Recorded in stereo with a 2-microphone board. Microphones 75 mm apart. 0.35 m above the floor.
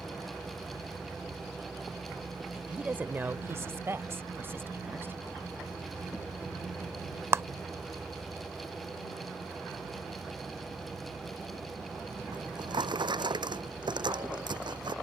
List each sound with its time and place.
2.5 s a woman speaking: 15° right (ahead or behind); by 5.2 s 30° right (ahead or behind)
7.3 s a clap: 35° right (ahead or behind)
12.3 s a drawer: 85° right